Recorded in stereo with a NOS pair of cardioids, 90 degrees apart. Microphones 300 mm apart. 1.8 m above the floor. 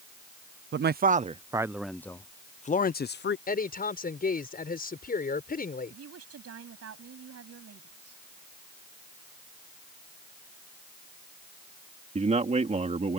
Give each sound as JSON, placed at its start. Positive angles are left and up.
{"t": 0.7, "sound": "a man speaking", "azimuth_deg": -35}
{"t": 3.5, "sound": "a woman speaking", "azimuth_deg": 30}
{"t": 5.9, "sound": "a woman speaking", "azimuth_deg": -55}
{"t": 12.2, "sound": "a man speaking", "azimuth_deg": -25}